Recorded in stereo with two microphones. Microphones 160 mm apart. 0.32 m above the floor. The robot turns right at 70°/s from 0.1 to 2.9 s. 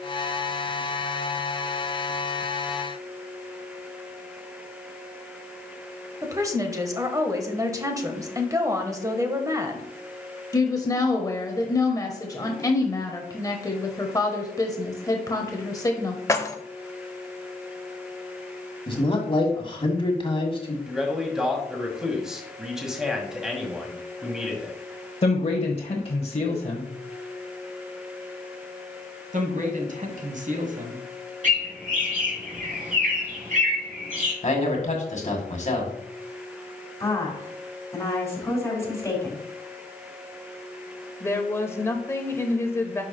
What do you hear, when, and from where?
6.2 s a woman speaking: 20° right (ahead or behind), 1.1 m
10.5 s a woman speaking: 20° left (ahead or behind), 1.1 m
16.3 s keys jangling: 20° left (ahead or behind), 0.7 m
18.9 s a man speaking: 35° left (ahead or behind), 2 m
20.9 s a man speaking: 5° right (ahead or behind), 2 m
25.2 s a man speaking: 40° left (ahead or behind), 1.2 m
29.3 s a man speaking: 55° right (ahead or behind), 1.8 m
31.4 s a bird: 55° right (ahead or behind), 2.5 m
34.4 s a man speaking: 50° left (ahead or behind), 2 m
37.0 s a woman speaking: 20° left (ahead or behind), 3.5 m
41.2 s a woman speaking: 15° left (ahead or behind), 0.8 m